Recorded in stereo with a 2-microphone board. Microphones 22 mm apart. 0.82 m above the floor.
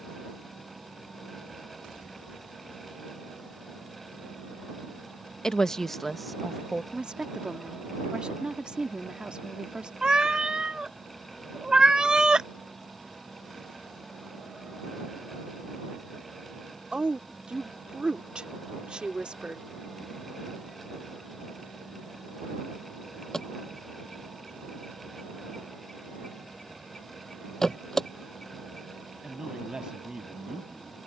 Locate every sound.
5.4 s a woman speaking: 30° left (ahead or behind); by 6.8 s 15° right (ahead or behind)
6.9 s a woman speaking: 50° right (ahead or behind)
10.0 s a cat meowing: 40° right (ahead or behind)
16.9 s a woman speaking: 50° right (ahead or behind)
23.3 s an alarm: 20° left (ahead or behind)
29.2 s a man speaking: 35° right (ahead or behind)